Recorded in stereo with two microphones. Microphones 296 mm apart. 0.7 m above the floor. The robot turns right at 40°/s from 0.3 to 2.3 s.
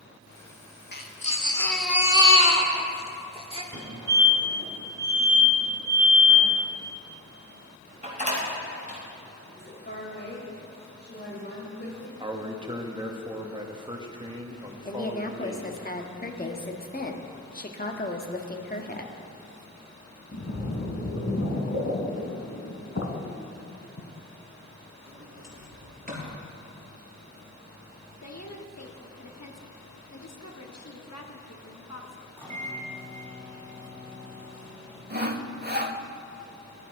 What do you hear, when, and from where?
0.9 s a baby crying: 145° left, 1.3 m; by 3.6 s 160° right, 1.3 m
3.7 s a fire alarm: 65° left (ahead or behind), 4 m
8.0 s a door slam: 25° right (ahead or behind), 3.5 m
9.5 s a woman speaking: 35° left (ahead or behind), 4 m
12.2 s a man speaking: 15° right (ahead or behind), 1.2 m
14.8 s a woman speaking: 30° left (ahead or behind), 1.2 m
20.3 s a splash: 50° left (ahead or behind), 1.9 m
25.1 s a sliding door: 30° right (ahead or behind), 3.5 m
28.2 s a woman speaking: 60° left (ahead or behind), 1.2 m
32.4 s a microwave: 10° left (ahead or behind), 5 m
35.1 s sawing: 30° right (ahead or behind), 0.7 m